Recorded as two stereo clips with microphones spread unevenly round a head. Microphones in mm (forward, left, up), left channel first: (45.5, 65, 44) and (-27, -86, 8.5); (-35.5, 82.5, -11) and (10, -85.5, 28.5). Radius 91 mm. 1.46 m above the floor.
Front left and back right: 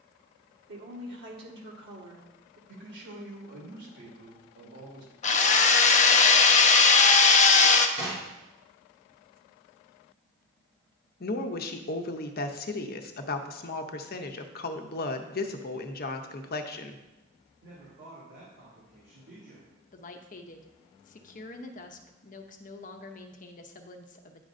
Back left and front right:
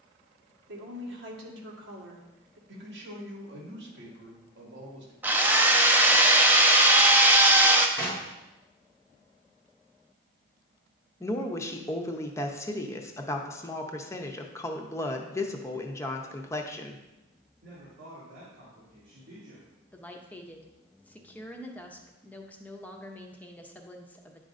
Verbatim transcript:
They only heightened her color. We could show you a newspaper of almost... Nor was she overly fastidious about the small percentage of colored blood visible in John's complexion. Never thought of that complication, did you? The light faded. Secure in the dusk, Noakes no longer maintained a semblance of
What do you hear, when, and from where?
0.7 s a woman speaking: 100° right, 1.7 m
2.7 s a man speaking: 95° right, 2 m
5.2 s a drill: 15° left, 0.5 m
8.0 s knocking: 170° right, 3 m
11.2 s a woman speaking: 30° left, 0.6 m
17.6 s a man speaking: 105° right, 2.5 m
19.9 s a woman speaking: 20° left, 0.6 m